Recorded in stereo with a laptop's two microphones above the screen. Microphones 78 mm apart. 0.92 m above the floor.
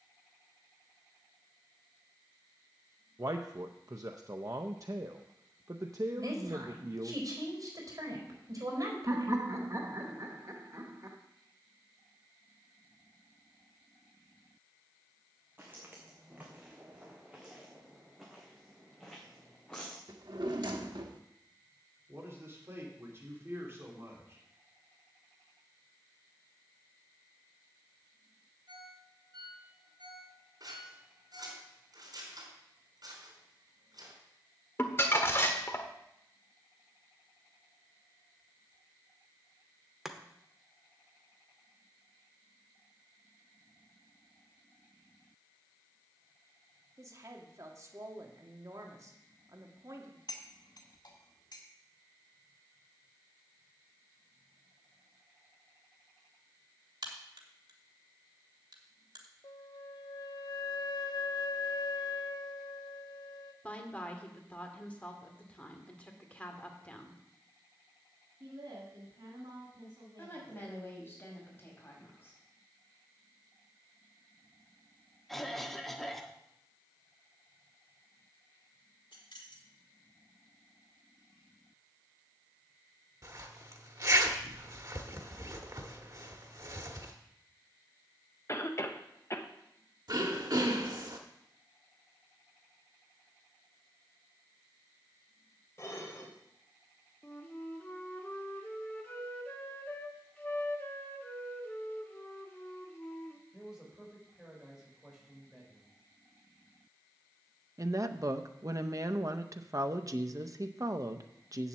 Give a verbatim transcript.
Whitefoot possessed a long tail, but the tail This can never time, she heal. changed a turnip into a magpie. What is this fate which you fear so much? His head felt swollen and enormous, on the point of By and by he bethought himself of the time and took the cab uptown. He lived in Panama, I like the man the way you stand up and take Cardinals. In that book, when a man wanted to follow Jesus, he followed Jesus.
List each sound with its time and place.
3.2 s a man speaking: 45° right (ahead or behind), 0.5 m
6.2 s a woman speaking: 50° right (ahead or behind), 4.5 m
9.1 s laughter: 40° right (ahead or behind), 1.2 m
15.6 s footsteps: 30° right (ahead or behind), 3.5 m; by 20.0 s 10° left (ahead or behind), 4 m
20.1 s a drawer: 70° right (ahead or behind), 1.1 m
22.1 s a man speaking: 30° right (ahead or behind), 3 m
28.7 s a ringtone: 85° right, 3.5 m
30.6 s scissors: 55° right (ahead or behind), 4.5 m
34.8 s crumpling: 30° left (ahead or behind), 1.3 m
40.0 s chopping: 5° right (ahead or behind), 1.2 m
47.0 s a woman speaking: 45° right (ahead or behind), 2.0 m
50.3 s cutlery clinking: 70° left (ahead or behind), 2.5 m
57.0 s a crack: 80° right, 2.0 m
59.4 s a flute: 65° left (ahead or behind), 0.7 m
63.6 s a woman speaking: 15° left (ahead or behind), 2 m
68.4 s a woman speaking: 65° right (ahead or behind), 2 m
70.2 s a woman speaking: 30° left (ahead or behind), 4.5 m
75.3 s a cough: centre (ahead or behind), 1.5 m
79.1 s keys jangling: 90° left, 1.6 m
83.2 s a zipper: 45° right (ahead or behind), 1.0 m
88.5 s a cough: 40° left (ahead or behind), 1.0 m
90.1 s throat clearing: 60° right (ahead or behind), 1.2 m
95.8 s dishes clattering: 35° left (ahead or behind), 2.5 m
97.2 s a flute: 30° left (ahead or behind), 0.9 m
103.5 s a man speaking: 10° right (ahead or behind), 5 m
107.8 s a woman speaking: 45° right (ahead or behind), 0.6 m